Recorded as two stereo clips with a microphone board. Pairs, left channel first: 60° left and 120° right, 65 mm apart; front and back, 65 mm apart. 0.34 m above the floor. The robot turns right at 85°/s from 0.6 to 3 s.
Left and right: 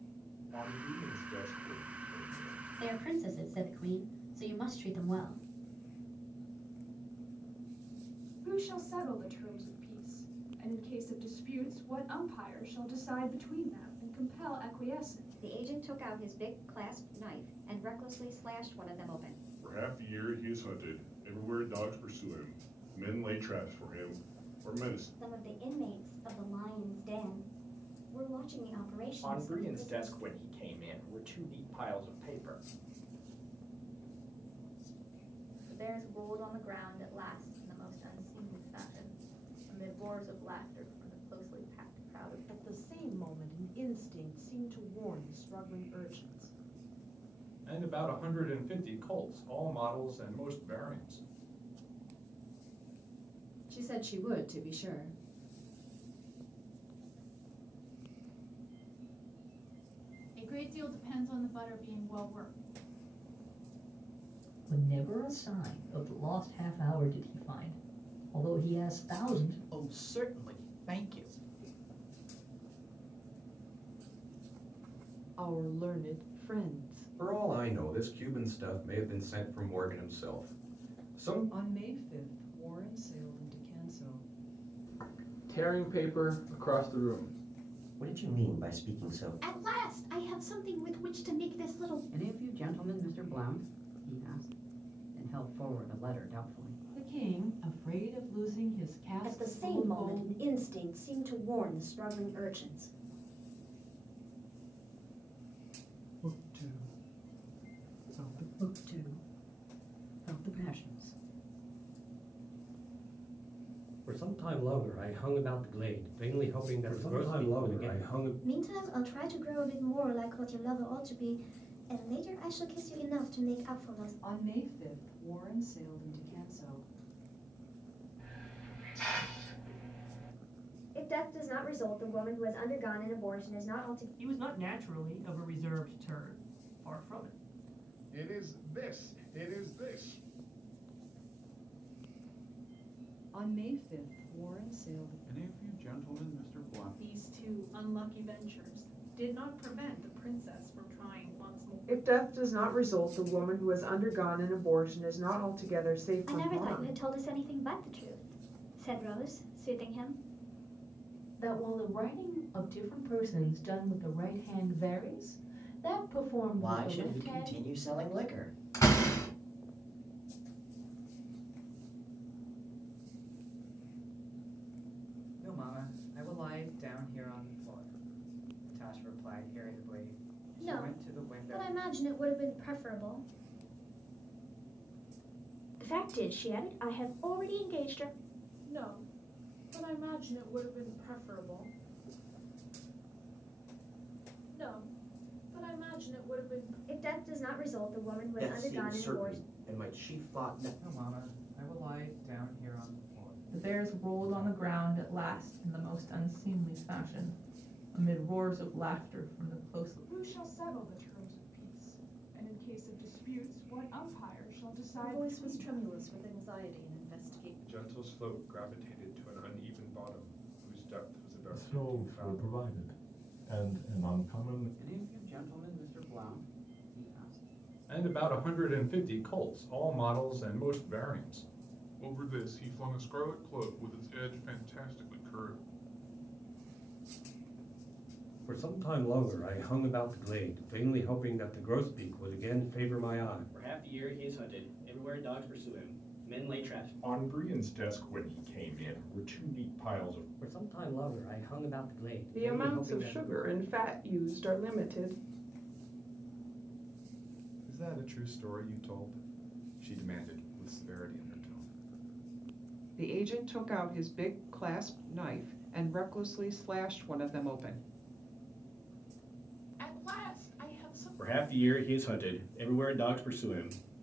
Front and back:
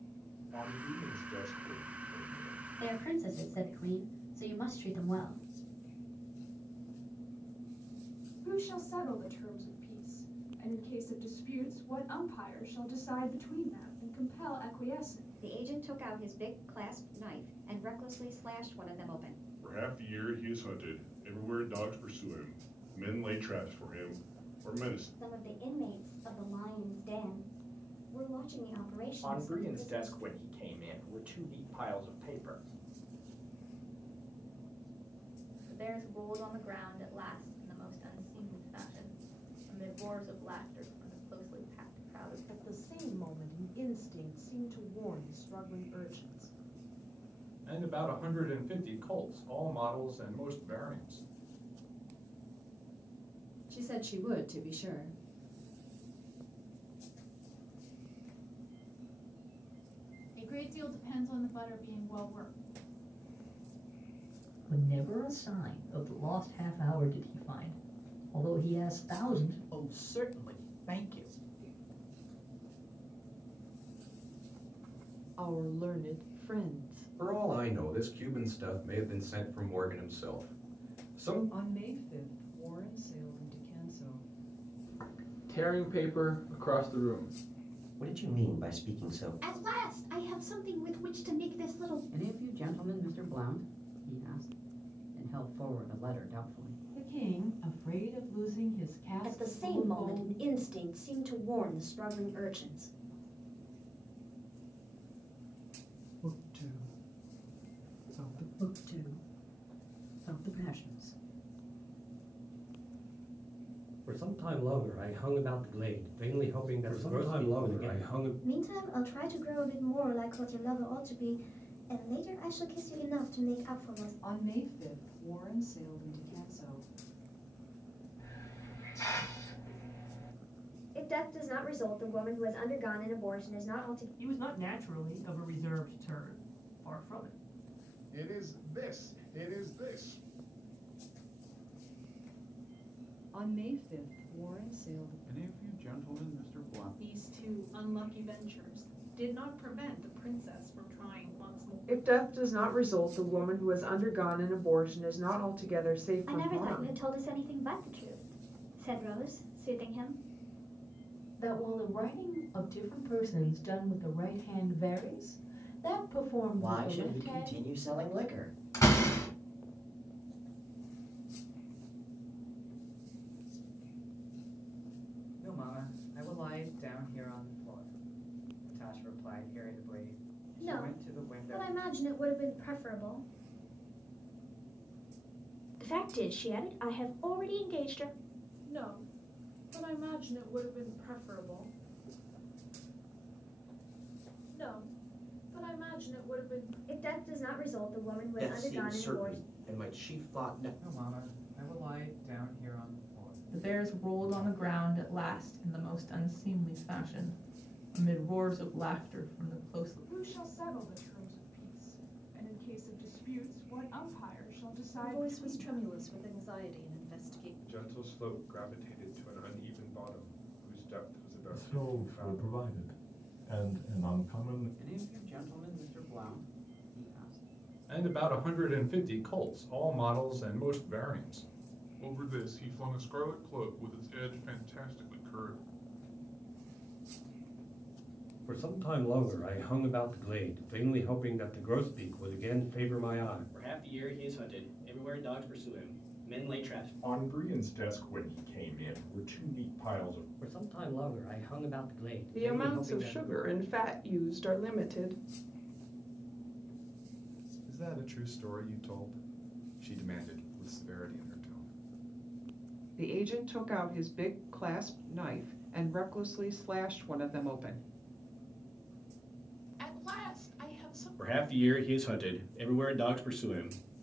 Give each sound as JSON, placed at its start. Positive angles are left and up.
{"t": 0.5, "sound": "a man speaking", "azimuth_deg": 10, "distance_m": 1.6}
{"t": 2.8, "sound": "a woman speaking", "azimuth_deg": -55, "distance_m": 2.5}
{"t": 8.4, "sound": "a woman speaking", "azimuth_deg": -30, "distance_m": 2.0}
{"t": 15.4, "sound": "a woman speaking", "azimuth_deg": -160, "distance_m": 1.0}
{"t": 19.6, "sound": "a man speaking", "azimuth_deg": -115, "distance_m": 1.3}
{"t": 25.2, "sound": "a woman speaking", "azimuth_deg": -40, "distance_m": 1.3}
{"t": 29.2, "sound": "a man speaking", "azimuth_deg": -170, "distance_m": 1.5}
{"t": 35.7, "sound": "a woman speaking", "azimuth_deg": -130, "distance_m": 1.4}
{"t": 42.5, "sound": "a woman speaking", "azimuth_deg": 5, "distance_m": 2.0}
{"t": 47.7, "sound": "a man speaking", "azimuth_deg": -175, "distance_m": 1.5}
{"t": 53.7, "sound": "a woman speaking", "azimuth_deg": -160, "distance_m": 1.0}
{"t": 60.4, "sound": "a woman speaking", "azimuth_deg": -10, "distance_m": 2.0}
{"t": 64.7, "sound": "a man speaking", "azimuth_deg": 30, "distance_m": 2.5}
{"t": 69.7, "sound": "a woman speaking", "azimuth_deg": -25, "distance_m": 1.0}
{"t": 75.4, "sound": "a woman speaking", "azimuth_deg": -155, "distance_m": 0.9}
{"t": 77.2, "sound": "a man speaking", "azimuth_deg": -150, "distance_m": 1.5}
{"t": 81.5, "sound": "a woman speaking", "azimuth_deg": -40, "distance_m": 1.3}
{"t": 84.9, "sound": "tearing paper", "azimuth_deg": 35, "distance_m": 0.9}
{"t": 88.0, "sound": "a man speaking", "azimuth_deg": -105, "distance_m": 1.9}
{"t": 89.4, "sound": "a man speaking", "azimuth_deg": 155, "distance_m": 1.0}
{"t": 92.1, "sound": "a man speaking", "azimuth_deg": -170, "distance_m": 1.4}
{"t": 97.0, "sound": "a woman speaking", "azimuth_deg": -40, "distance_m": 2.5}
{"t": 99.2, "sound": "a woman speaking", "azimuth_deg": -110, "distance_m": 1.7}
{"t": 106.2, "sound": "a man speaking", "azimuth_deg": -120, "distance_m": 1.0}
{"t": 108.6, "sound": "a man speaking", "azimuth_deg": 0, "distance_m": 1.2}
{"t": 114.1, "sound": "a man speaking", "azimuth_deg": 170, "distance_m": 0.9}
{"t": 116.9, "sound": "a man speaking", "azimuth_deg": 90, "distance_m": 1.5}
{"t": 118.4, "sound": "a woman speaking", "azimuth_deg": -25, "distance_m": 1.9}
{"t": 124.2, "sound": "a woman speaking", "azimuth_deg": 20, "distance_m": 2.0}
{"t": 128.2, "sound": "a hiss", "azimuth_deg": -20, "distance_m": 1.3}
{"t": 130.9, "sound": "a woman speaking", "azimuth_deg": 60, "distance_m": 0.9}
{"t": 134.2, "sound": "a man speaking", "azimuth_deg": -40, "distance_m": 2.5}
{"t": 138.1, "sound": "a man speaking", "azimuth_deg": -175, "distance_m": 1.2}
{"t": 143.3, "sound": "a woman speaking", "azimuth_deg": -170, "distance_m": 0.8}
{"t": 145.3, "sound": "a man speaking", "azimuth_deg": 145, "distance_m": 1.0}
{"t": 147.0, "sound": "a woman speaking", "azimuth_deg": -145, "distance_m": 1.6}
{"t": 151.9, "sound": "a woman speaking", "azimuth_deg": -130, "distance_m": 1.0}
{"t": 156.3, "sound": "a woman speaking", "azimuth_deg": 145, "distance_m": 1.4}
{"t": 161.4, "sound": "a woman speaking", "azimuth_deg": 15, "distance_m": 1.8}
{"t": 166.6, "sound": "a man speaking", "azimuth_deg": 145, "distance_m": 1.6}
{"t": 168.7, "sound": "a door slam", "azimuth_deg": 30, "distance_m": 2.0}
{"t": 175.4, "sound": "a man speaking", "azimuth_deg": -40, "distance_m": 1.7}
{"t": 180.6, "sound": "a woman speaking", "azimuth_deg": -15, "distance_m": 1.3}
{"t": 185.8, "sound": "a woman speaking", "azimuth_deg": 50, "distance_m": 0.9}
{"t": 188.7, "sound": "a woman speaking", "azimuth_deg": -130, "distance_m": 1.5}
{"t": 194.5, "sound": "a woman speaking", "azimuth_deg": -45, "distance_m": 2.0}
{"t": 196.9, "sound": "a woman speaking", "azimuth_deg": -20, "distance_m": 1.5}
{"t": 198.4, "sound": "a man speaking", "azimuth_deg": -90, "distance_m": 1.6}
{"t": 200.8, "sound": "a man speaking", "azimuth_deg": -120, "distance_m": 1.9}
{"t": 203.5, "sound": "a woman speaking", "azimuth_deg": -85, "distance_m": 1.8}
{"t": 210.1, "sound": "a woman speaking", "azimuth_deg": 35, "distance_m": 2.5}
{"t": 215.0, "sound": "a woman speaking", "azimuth_deg": -80, "distance_m": 1.4}
{"t": 217.6, "sound": "a man speaking", "azimuth_deg": -40, "distance_m": 1.2}
{"t": 221.5, "sound": "a man speaking", "azimuth_deg": 35, "distance_m": 2.5}
{"t": 224.8, "sound": "a man speaking", "azimuth_deg": -115, "distance_m": 1.5}
{"t": 227.9, "sound": "a man speaking", "azimuth_deg": 90, "distance_m": 1.0}
{"t": 232.0, "sound": "a man speaking", "azimuth_deg": 125, "distance_m": 1.1}
{"t": 238.5, "sound": "a man speaking", "azimuth_deg": 45, "distance_m": 1.2}
{"t": 243.5, "sound": "a man speaking", "azimuth_deg": -105, "distance_m": 1.5}
{"t": 247.0, "sound": "a man speaking", "azimuth_deg": -25, "distance_m": 2.0}
{"t": 250.4, "sound": "a man speaking", "azimuth_deg": 60, "distance_m": 1.1}
{"t": 252.3, "sound": "a woman speaking", "azimuth_deg": -90, "distance_m": 1.0}
{"t": 257.7, "sound": "a man speaking", "azimuth_deg": -95, "distance_m": 1.0}
{"t": 263.0, "sound": "a woman speaking", "azimuth_deg": -165, "distance_m": 0.9}
{"t": 269.8, "sound": "a man speaking", "azimuth_deg": 75, "distance_m": 1.0}
{"t": 271.2, "sound": "a man speaking", "azimuth_deg": 80, "distance_m": 1.0}